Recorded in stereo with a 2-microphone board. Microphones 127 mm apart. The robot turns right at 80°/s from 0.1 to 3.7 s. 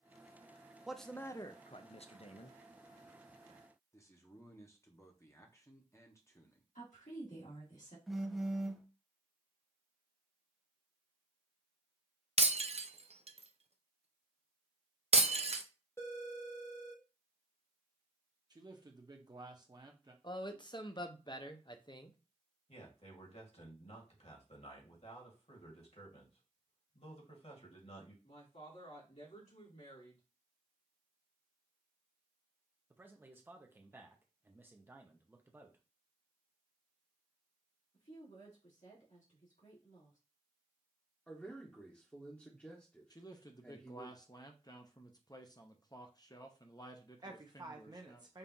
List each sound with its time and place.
0.9 s a man speaking: 5° right, 0.5 m; by 2.6 s 130° left, 0.5 m
3.9 s a man speaking: 20° left (ahead or behind), 0.8 m
6.8 s a woman speaking: 80° left, 2.0 m
8.1 s a phone buzzing: centre (ahead or behind), 0.8 m
12.4 s breaking glass: 55° right (ahead or behind), 0.5 m
16.0 s a phone ringing: 20° left (ahead or behind), 0.9 m
18.5 s a man speaking: 35° right (ahead or behind), 0.8 m
20.2 s a man speaking: 35° left (ahead or behind), 0.6 m
22.7 s a man speaking: 55° left (ahead or behind), 1.7 m
28.2 s a woman speaking: 70° left (ahead or behind), 3 m
32.9 s a man speaking: 15° right (ahead or behind), 0.6 m
37.9 s a woman speaking: 75° left (ahead or behind), 2.5 m
41.3 s a man speaking: 10° left (ahead or behind), 0.8 m
43.1 s a man speaking: 30° left (ahead or behind), 0.7 m
47.2 s a woman speaking: 35° right (ahead or behind), 0.6 m